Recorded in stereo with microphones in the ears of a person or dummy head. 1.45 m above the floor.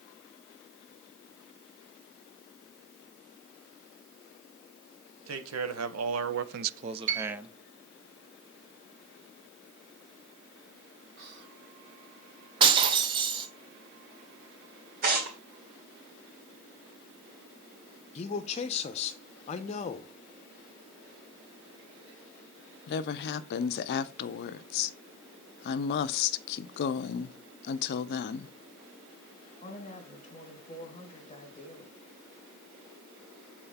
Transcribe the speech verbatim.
Take care to have all our weapons close at hand. He will chase us, I know. Whatever happens afterwards, I must keep going until then. On an average, more than four hundred die daily.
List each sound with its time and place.
5.3 s a man speaking: 75° right (ahead or behind), 1.1 m; by 7.6 s centre (ahead or behind), 0.7 m
7.1 s a piano: 40° right (ahead or behind), 1.2 m
11.2 s whispering: 60° right (ahead or behind), 4.5 m
12.6 s breaking glass: 30° right (ahead or behind), 1.0 m
15.0 s tearing paper: 50° right (ahead or behind), 1.9 m
18.1 s a man speaking: 35° left (ahead or behind), 0.7 m
22.9 s a woman speaking: 55° left (ahead or behind), 0.6 m
29.6 s a woman speaking: 40° left (ahead or behind), 1.9 m